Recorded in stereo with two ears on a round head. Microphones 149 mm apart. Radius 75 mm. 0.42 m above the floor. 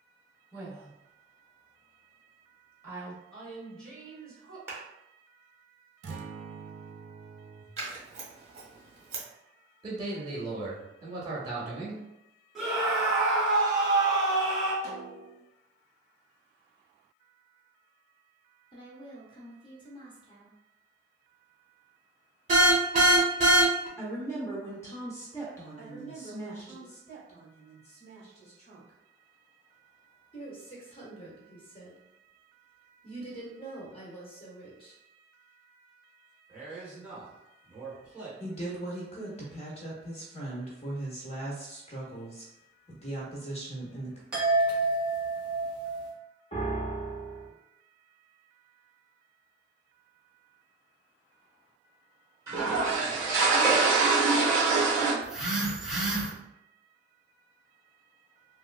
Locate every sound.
0.5 s a woman speaking: 15° right (ahead or behind), 1.4 m
3.3 s a woman speaking: 5° left (ahead or behind), 1.7 m
4.7 s a clap: 15° right (ahead or behind), 1.1 m
6.0 s a guitar: 75° right (ahead or behind), 0.8 m
7.8 s scissors: 45° right (ahead or behind), 1.9 m
9.8 s a man speaking: 25° right (ahead or behind), 0.8 m
12.6 s a scream: centre (ahead or behind), 1.6 m
14.8 s a snare drum: 75° left (ahead or behind), 1.2 m
18.7 s a woman speaking: 30° left (ahead or behind), 0.9 m
22.5 s an alarm: 45° right (ahead or behind), 1.0 m
24.0 s a woman speaking: 15° left (ahead or behind), 0.7 m
25.8 s a woman speaking: 40° left (ahead or behind), 1.5 m
30.3 s a woman speaking: 35° left (ahead or behind), 1.0 m
36.5 s a man speaking: 10° right (ahead or behind), 1.7 m
38.4 s a woman speaking: 40° left (ahead or behind), 0.9 m
44.3 s a chime: 5° right (ahead or behind), 1.2 m
46.5 s a piano: 35° left (ahead or behind), 0.9 m
52.5 s a toilet flushing: 20° right (ahead or behind), 1.6 m
55.2 s a phone buzzing: 5° right (ahead or behind), 1.0 m